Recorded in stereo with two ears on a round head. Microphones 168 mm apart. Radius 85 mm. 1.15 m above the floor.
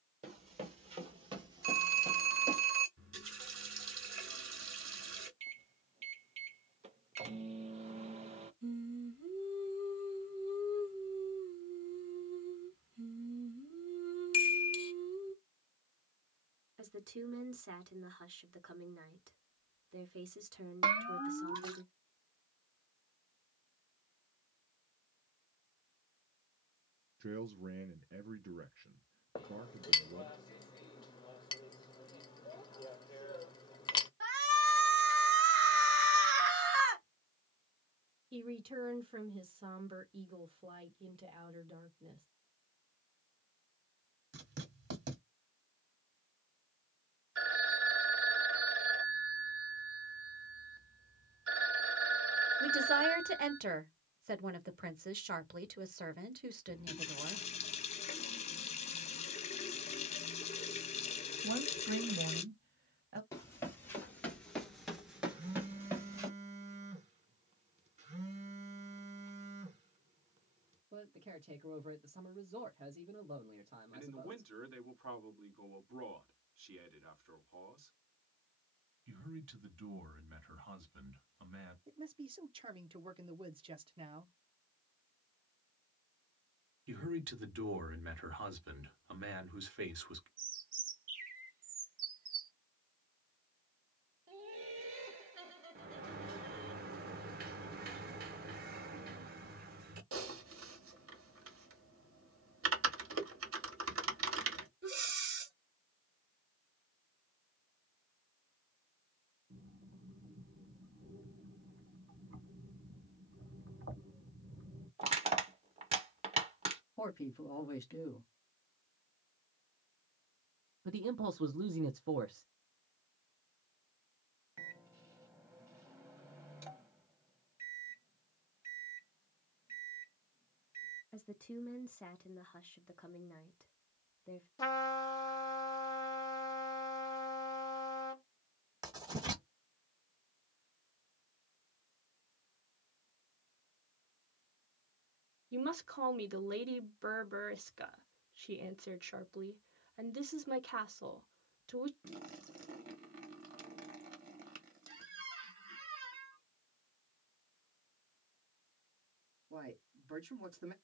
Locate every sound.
0.2 s running footsteps: 35° right (ahead or behind), 1.5 m; by 2.6 s 10° right (ahead or behind), 1.3 m
1.6 s a phone ringing: 50° right (ahead or behind), 1.1 m
3.0 s a running tap: 75° right (ahead or behind), 1.7 m
5.4 s a microwave: 35° right (ahead or behind), 0.6 m
8.6 s singing: 70° right (ahead or behind), 1.6 m
14.3 s a chime: 30° left (ahead or behind), 0.8 m
16.8 s a woman speaking: 70° right (ahead or behind), 1.3 m
20.8 s a bell: 25° right (ahead or behind), 0.9 m
27.2 s a man speaking: 55° right (ahead or behind), 0.6 m
29.4 s a clink: 25° left (ahead or behind), 0.5 m
34.2 s a shout: 65° right (ahead or behind), 1.6 m
38.3 s a woman speaking: 30° right (ahead or behind), 1.0 m
44.3 s writing: 60° right (ahead or behind), 1.6 m
47.4 s a phone ringing: 75° right (ahead or behind), 1.3 m
52.6 s a woman speaking: 50° right (ahead or behind), 0.9 m
56.7 s a running tap: 35° left (ahead or behind), 0.5 m
61.4 s a woman speaking: 60° right (ahead or behind), 1.4 m
63.3 s running footsteps: 15° left (ahead or behind), 1.5 m; by 66.3 s 15° right (ahead or behind), 1.2 m
65.3 s a phone buzzing: 35° right (ahead or behind), 1.3 m
70.9 s a man speaking: 35° right (ahead or behind), 0.9 m
73.9 s a man speaking: 85° right, 1.5 m
79.1 s a man speaking: 75° right (ahead or behind), 1.8 m
81.9 s a man speaking: 30° right (ahead or behind), 0.6 m
86.9 s a man speaking: 70° right (ahead or behind), 1.4 m
90.4 s a bird: 45° right (ahead or behind), 1.4 m
94.3 s laughter: 80° right, 1.3 m
95.8 s a sliding door: 50° right (ahead or behind), 1.0 m
100.1 s typing on a keyboard: 90° right, 1.4 m
104.8 s breathing: 60° right (ahead or behind), 1.3 m
109.5 s breathing: 70° right (ahead or behind), 1.7 m
115.0 s crushing: 35° right (ahead or behind), 1.3 m
117.0 s a man speaking: 15° left (ahead or behind), 1.2 m
120.8 s a man speaking: 75° right (ahead or behind), 0.5 m
124.6 s a microwave: 15° right (ahead or behind), 0.7 m
131.1 s a woman speaking: 10° left (ahead or behind), 0.7 m
134.6 s a trumpet: 20° left (ahead or behind), 0.8 m
138.8 s writing: 20° right (ahead or behind), 1.4 m
145.5 s a woman speaking: 55° right (ahead or behind), 0.9 m
152.0 s a splash: 45° right (ahead or behind), 1.2 m
154.9 s a squeak: 30° right (ahead or behind), 1.1 m
159.5 s a man speaking: 85° right, 1.5 m